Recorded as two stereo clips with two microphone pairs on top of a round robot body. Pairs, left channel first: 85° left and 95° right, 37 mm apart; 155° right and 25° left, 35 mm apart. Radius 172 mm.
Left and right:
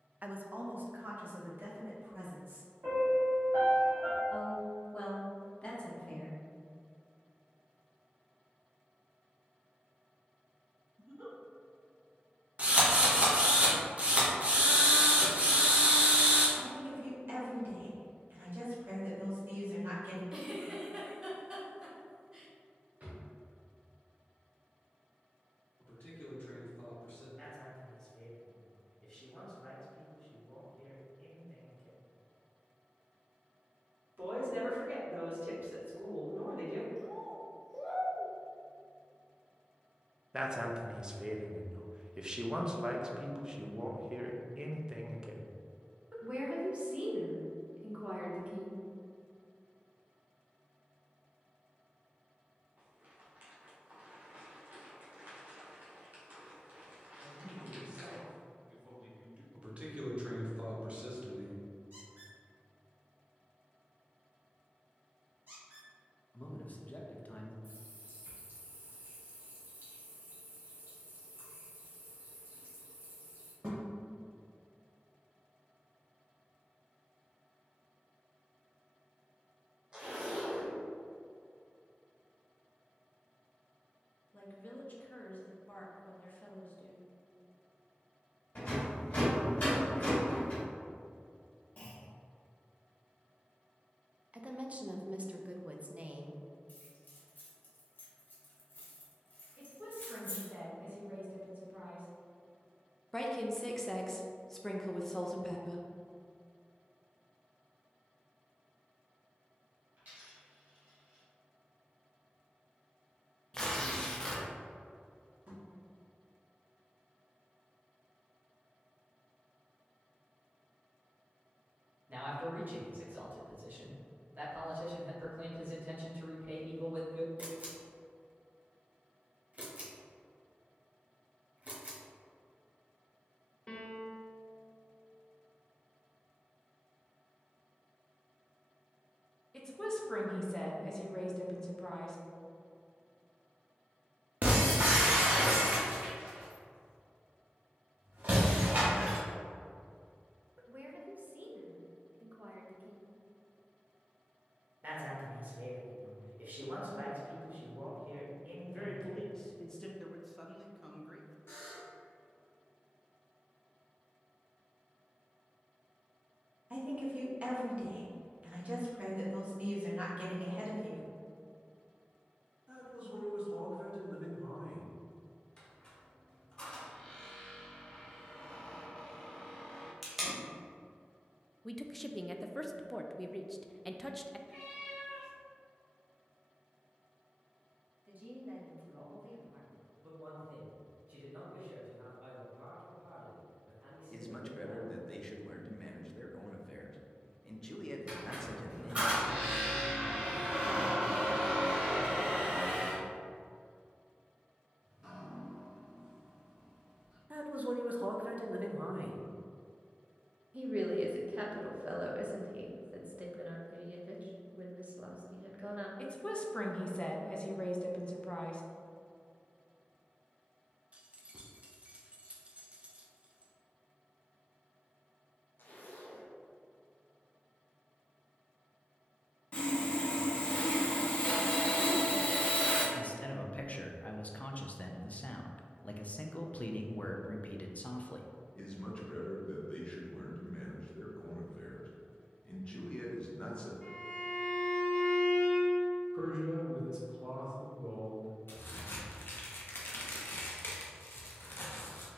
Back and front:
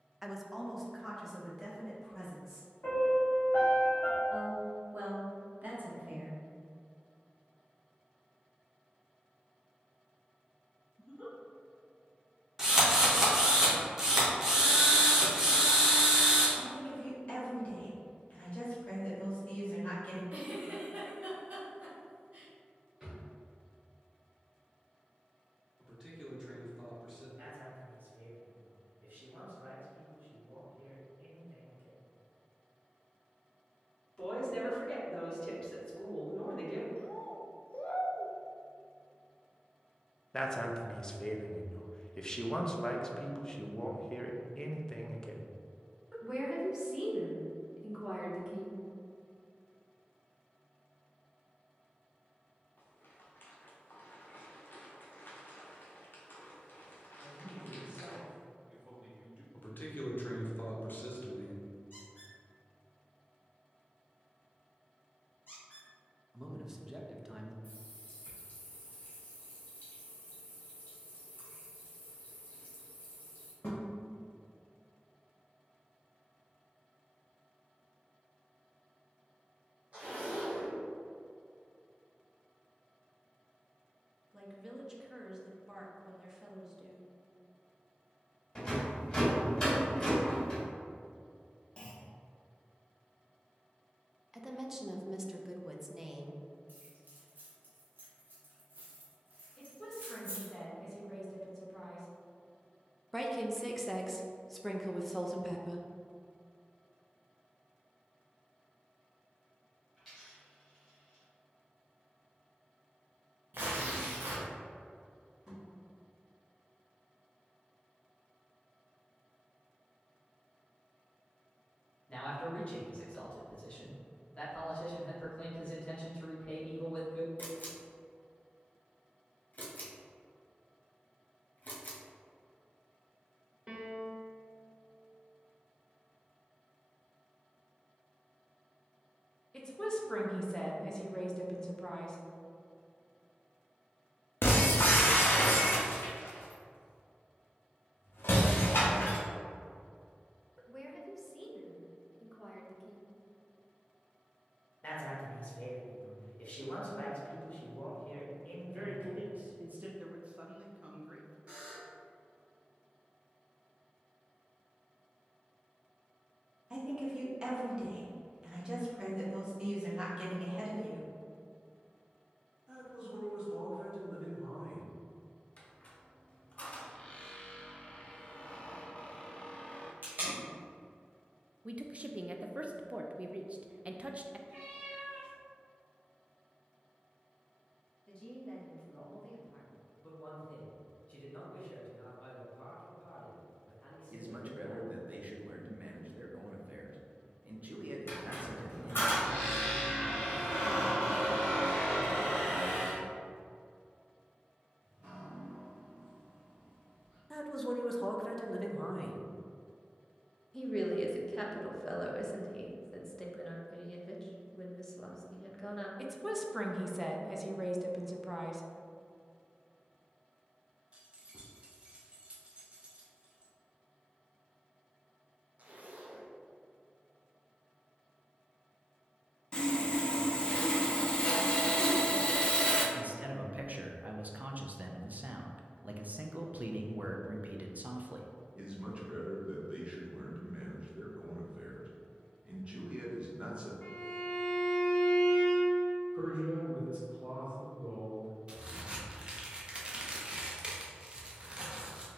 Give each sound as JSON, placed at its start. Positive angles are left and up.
{"t": 0.2, "sound": "a woman speaking", "azimuth_deg": -60, "distance_m": 0.6}
{"t": 2.8, "sound": "a piano", "azimuth_deg": -130, "distance_m": 0.9}
{"t": 4.3, "sound": "a woman speaking", "azimuth_deg": 45, "distance_m": 1.3}
{"t": 11.0, "sound": "a giggle", "azimuth_deg": -70, "distance_m": 1.5}
{"t": 12.6, "sound": "a drill", "azimuth_deg": -55, "distance_m": 1.4}
{"t": 16.6, "sound": "a woman speaking", "azimuth_deg": -115, "distance_m": 1.8}
{"t": 20.3, "sound": "a giggle", "azimuth_deg": -25, "distance_m": 1.4}
{"t": 23.0, "sound": "a drawer", "azimuth_deg": -50, "distance_m": 1.8}
{"t": 25.8, "sound": "a man speaking", "azimuth_deg": 110, "distance_m": 1.1}
{"t": 27.4, "sound": "a man speaking", "azimuth_deg": 15, "distance_m": 1.7}
{"t": 34.2, "sound": "a woman speaking", "azimuth_deg": -95, "distance_m": 2.0}
{"t": 37.0, "sound": "a bird", "azimuth_deg": 175, "distance_m": 0.6}
{"t": 40.3, "sound": "a man speaking", "azimuth_deg": -145, "distance_m": 0.7}
{"t": 46.1, "sound": "a woman speaking", "azimuth_deg": -50, "distance_m": 1.2}
{"t": 52.8, "sound": "a rattle", "azimuth_deg": -135, "distance_m": 1.0}
{"t": 57.2, "sound": "a man speaking", "azimuth_deg": -35, "distance_m": 1.3}
{"t": 59.5, "sound": "a man speaking", "azimuth_deg": -150, "distance_m": 0.9}
{"t": 61.9, "sound": "a squeak", "azimuth_deg": -120, "distance_m": 1.9}
{"t": 66.3, "sound": "a man speaking", "azimuth_deg": 105, "distance_m": 0.7}
{"t": 67.6, "sound": "a running tap", "azimuth_deg": -120, "distance_m": 1.3}
{"t": 73.6, "sound": "a thud", "azimuth_deg": -95, "distance_m": 0.5}
{"t": 79.9, "sound": "a zipper", "azimuth_deg": -30, "distance_m": 1.1}
{"t": 84.3, "sound": "a woman speaking", "azimuth_deg": 105, "distance_m": 1.0}
{"t": 88.5, "sound": "a rattle", "azimuth_deg": 135, "distance_m": 1.1}
{"t": 91.8, "sound": "a clunk", "azimuth_deg": 140, "distance_m": 0.7}
{"t": 94.3, "sound": "a woman speaking", "azimuth_deg": -60, "distance_m": 0.6}
{"t": 96.7, "sound": "keys jangling", "azimuth_deg": 50, "distance_m": 1.0}
{"t": 99.6, "sound": "a woman speaking", "azimuth_deg": -75, "distance_m": 1.6}
{"t": 103.1, "sound": "a woman speaking", "azimuth_deg": 145, "distance_m": 0.5}
{"t": 110.0, "sound": "a dropped coin", "azimuth_deg": -60, "distance_m": 0.9}
{"t": 113.5, "sound": "tearing paper", "azimuth_deg": 10, "distance_m": 0.6}
{"t": 115.5, "sound": "a thud", "azimuth_deg": -60, "distance_m": 1.9}
{"t": 122.1, "sound": "a man speaking", "azimuth_deg": -115, "distance_m": 1.2}
{"t": 127.4, "sound": "a camera shutter", "azimuth_deg": -135, "distance_m": 1.4}
{"t": 133.7, "sound": "a piano", "azimuth_deg": 70, "distance_m": 1.0}
{"t": 139.5, "sound": "a woman speaking", "azimuth_deg": 150, "distance_m": 1.0}
{"t": 144.4, "sound": "breaking glass", "azimuth_deg": -140, "distance_m": 0.5}
{"t": 150.6, "sound": "a woman speaking", "azimuth_deg": -75, "distance_m": 0.8}
{"t": 154.8, "sound": "a man speaking", "azimuth_deg": -125, "distance_m": 1.5}
{"t": 158.7, "sound": "a man speaking", "azimuth_deg": 25, "distance_m": 0.9}
{"t": 160.0, "sound": "a man speaking", "azimuth_deg": -5, "distance_m": 0.7}
{"t": 161.5, "sound": "a buzzer", "azimuth_deg": 70, "distance_m": 0.6}
{"t": 166.7, "sound": "a woman speaking", "azimuth_deg": -45, "distance_m": 1.3}
{"t": 172.7, "sound": "a man speaking", "azimuth_deg": -45, "distance_m": 1.8}
{"t": 175.6, "sound": "a squeak", "azimuth_deg": 150, "distance_m": 0.6}
{"t": 180.0, "sound": "tape being pulled", "azimuth_deg": -10, "distance_m": 0.8}
{"t": 181.7, "sound": "a woman speaking", "azimuth_deg": 10, "distance_m": 0.5}
{"t": 184.5, "sound": "a cat meowing", "azimuth_deg": -20, "distance_m": 1.1}
{"t": 188.1, "sound": "a woman speaking", "azimuth_deg": -115, "distance_m": 1.2}
{"t": 190.0, "sound": "a man speaking", "azimuth_deg": -135, "distance_m": 1.8}
{"t": 194.1, "sound": "a man speaking", "azimuth_deg": 25, "distance_m": 0.7}
{"t": 198.1, "sound": "a squeak", "azimuth_deg": -150, "distance_m": 1.0}
{"t": 204.8, "sound": "dripping", "azimuth_deg": -25, "distance_m": 1.2}
{"t": 207.3, "sound": "a man speaking", "azimuth_deg": -90, "distance_m": 0.7}
{"t": 210.5, "sound": "a woman speaking", "azimuth_deg": -100, "distance_m": 0.8}
{"t": 216.0, "sound": "a woman speaking", "azimuth_deg": 120, "distance_m": 0.7}
{"t": 220.9, "sound": "keys jangling", "azimuth_deg": -35, "distance_m": 0.7}
{"t": 225.6, "sound": "a zipper", "azimuth_deg": 70, "distance_m": 0.8}
{"t": 229.5, "sound": "sawing", "azimuth_deg": 140, "distance_m": 0.6}
{"t": 232.9, "sound": "a man speaking", "azimuth_deg": 60, "distance_m": 0.6}
{"t": 238.6, "sound": "a man speaking", "azimuth_deg": 70, "distance_m": 1.0}
{"t": 243.8, "sound": "a violin", "azimuth_deg": 165, "distance_m": 0.7}
{"t": 246.1, "sound": "a man speaking", "azimuth_deg": -25, "distance_m": 1.1}
{"t": 248.5, "sound": "a crack", "azimuth_deg": 90, "distance_m": 0.7}